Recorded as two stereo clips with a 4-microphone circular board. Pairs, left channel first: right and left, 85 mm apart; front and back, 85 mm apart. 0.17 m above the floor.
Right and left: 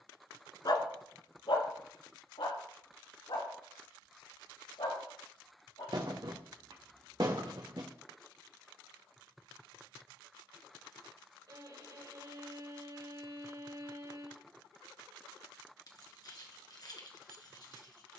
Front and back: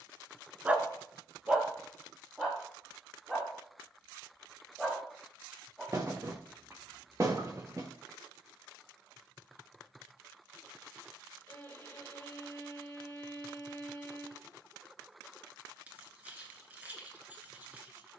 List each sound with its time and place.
0.7 s a dog barking: 110° right, 0.9 m; by 5.8 s 100° right, 7 m
5.9 s a thud: 125° left, 1.8 m
11.5 s a violin: 65° left, 3.5 m
15.9 s keys jangling: 110° right, 1.8 m